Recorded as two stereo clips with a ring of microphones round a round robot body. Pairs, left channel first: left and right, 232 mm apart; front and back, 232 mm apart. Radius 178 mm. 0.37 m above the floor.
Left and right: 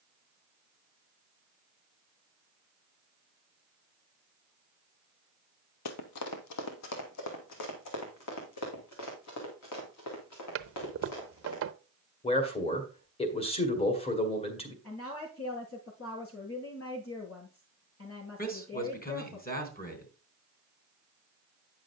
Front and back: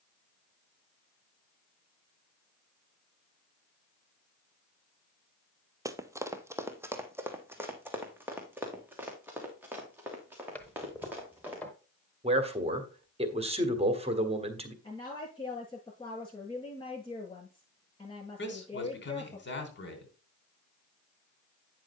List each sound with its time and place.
5.8 s running footsteps: 105° left, 0.8 m; by 11.6 s 100° left, 4.5 m
10.6 s a toilet flushing: 85° right, 0.7 m
12.2 s a man speaking: 135° left, 1.7 m
14.8 s a woman speaking: 70° left, 8.5 m
18.4 s a man speaking: 40° left, 3.5 m